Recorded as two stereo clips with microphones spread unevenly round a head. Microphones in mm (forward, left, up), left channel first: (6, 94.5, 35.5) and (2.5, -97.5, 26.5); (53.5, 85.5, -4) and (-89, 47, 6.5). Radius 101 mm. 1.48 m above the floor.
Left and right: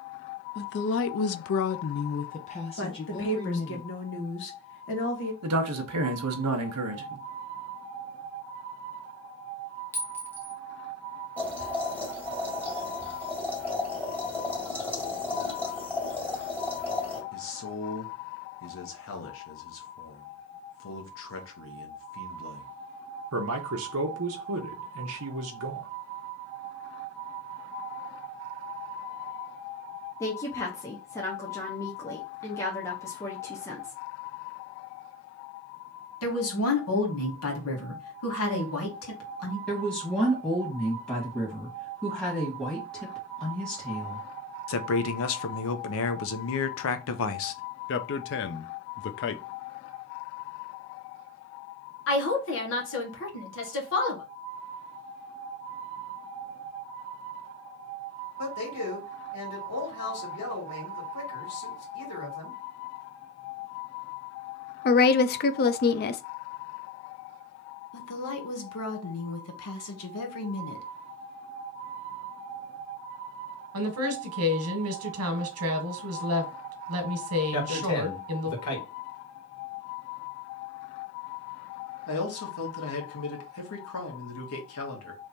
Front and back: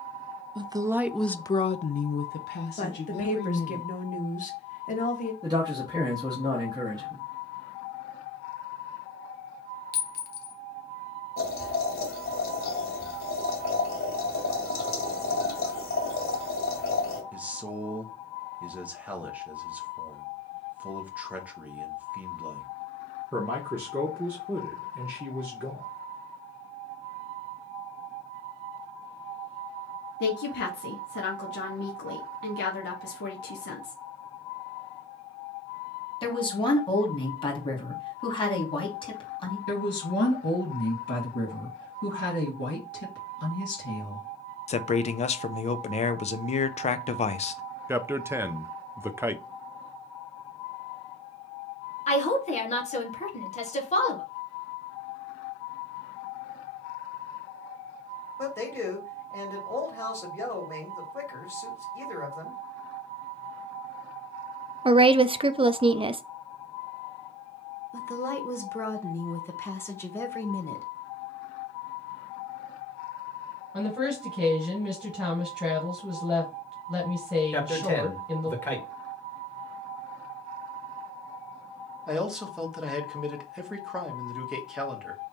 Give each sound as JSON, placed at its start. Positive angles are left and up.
{"t": 0.6, "sound": "a woman speaking", "azimuth_deg": 135, "distance_m": 0.7}
{"t": 2.8, "sound": "a woman speaking", "azimuth_deg": 55, "distance_m": 1.5}
{"t": 5.4, "sound": "a man speaking", "azimuth_deg": -90, "distance_m": 1.0}
{"t": 9.9, "sound": "a clink", "azimuth_deg": 10, "distance_m": 0.9}
{"t": 11.4, "sound": "boiling", "azimuth_deg": 10, "distance_m": 2.0}
{"t": 17.3, "sound": "a man speaking", "azimuth_deg": 115, "distance_m": 1.2}
{"t": 23.3, "sound": "a man speaking", "azimuth_deg": -85, "distance_m": 0.7}
{"t": 30.2, "sound": "a woman speaking", "azimuth_deg": 10, "distance_m": 1.1}
{"t": 36.2, "sound": "a woman speaking", "azimuth_deg": 75, "distance_m": 2.0}
{"t": 39.7, "sound": "a woman speaking", "azimuth_deg": 5, "distance_m": 1.7}
{"t": 44.7, "sound": "a man speaking", "azimuth_deg": 65, "distance_m": 0.7}
{"t": 47.9, "sound": "a man speaking", "azimuth_deg": 120, "distance_m": 0.5}
{"t": 52.1, "sound": "a woman speaking", "azimuth_deg": 60, "distance_m": 1.6}
{"t": 58.4, "sound": "a man speaking", "azimuth_deg": 90, "distance_m": 2.5}
{"t": 64.8, "sound": "a woman speaking", "azimuth_deg": 135, "distance_m": 0.5}
{"t": 67.9, "sound": "a woman speaking", "azimuth_deg": 90, "distance_m": 1.3}
{"t": 73.7, "sound": "a woman speaking", "azimuth_deg": -80, "distance_m": 1.3}
{"t": 77.5, "sound": "a man speaking", "azimuth_deg": 95, "distance_m": 2.0}
{"t": 82.1, "sound": "a man speaking", "azimuth_deg": 110, "distance_m": 1.5}